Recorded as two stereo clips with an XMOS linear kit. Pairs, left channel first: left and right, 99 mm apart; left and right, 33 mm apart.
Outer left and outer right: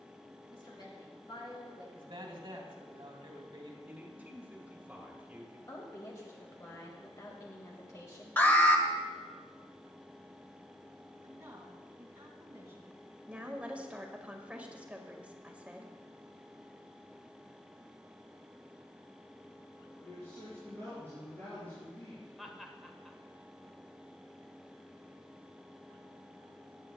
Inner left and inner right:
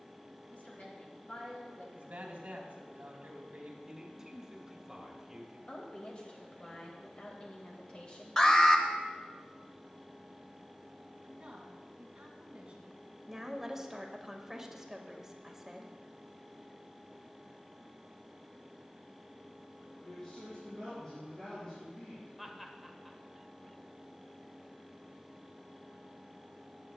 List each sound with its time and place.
0.5 s a woman speaking: 50° left (ahead or behind), 3.5 m
1.9 s a man speaking: 55° right (ahead or behind), 2 m
3.9 s a man speaking: 15° right (ahead or behind), 1.8 m
5.7 s a woman speaking: 35° left (ahead or behind), 1.4 m
8.4 s an alarm: 20° left (ahead or behind), 1.1 m
11.2 s a woman speaking: 25° right (ahead or behind), 2.5 m
13.3 s a woman speaking: 15° right (ahead or behind), 1.2 m
20.0 s a man speaking: 20° left (ahead or behind), 4 m
22.4 s laughter: centre (ahead or behind), 1.0 m